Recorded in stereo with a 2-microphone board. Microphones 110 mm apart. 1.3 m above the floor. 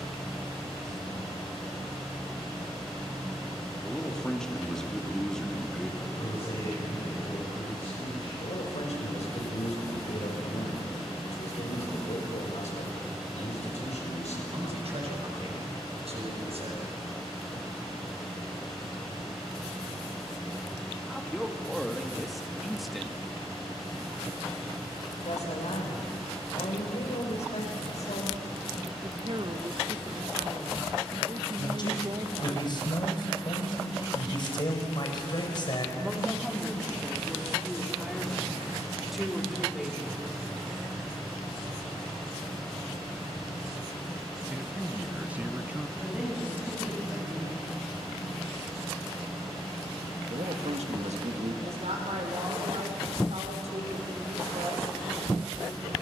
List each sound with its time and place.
3.8 s a man speaking: 5° left (ahead or behind), 3 m
6.0 s a man speaking: 45° left (ahead or behind), 7.5 m
8.4 s a man speaking: 85° left, 6.5 m
14.5 s a man speaking: 65° right (ahead or behind), 7 m
21.1 s a man speaking: centre (ahead or behind), 1.8 m
25.2 s a woman speaking: 85° left, 6.5 m
29.0 s a woman speaking: 45° right (ahead or behind), 1.3 m
31.6 s a man speaking: 45° left (ahead or behind), 5 m
36.0 s a woman speaking: 5° right (ahead or behind), 4 m
44.5 s a man speaking: 10° right (ahead or behind), 0.6 m
46.0 s a woman speaking: 15° right (ahead or behind), 6 m
50.3 s a man speaking: 75° right (ahead or behind), 2 m
51.6 s a woman speaking: 80° right, 4 m